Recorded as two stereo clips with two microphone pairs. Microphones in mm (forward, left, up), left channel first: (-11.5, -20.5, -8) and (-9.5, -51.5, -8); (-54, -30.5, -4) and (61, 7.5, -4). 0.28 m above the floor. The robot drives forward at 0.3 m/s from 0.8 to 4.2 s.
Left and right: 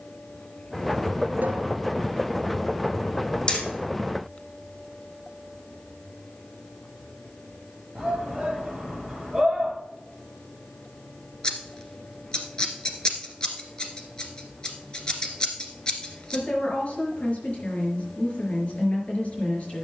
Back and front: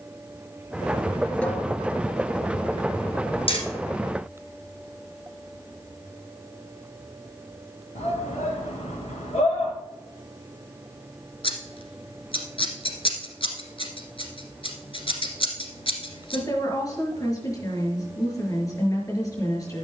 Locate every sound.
1.4 s a cupboard door: 80° right, 1.9 m; by 1.6 s 85° right, 1.9 m
3.5 s hammering: 160° left, 4 m
8.0 s a shout: 175° left, 6.5 m
11.4 s scissors: 160° left, 1.8 m
16.3 s a woman speaking: 135° left, 5.5 m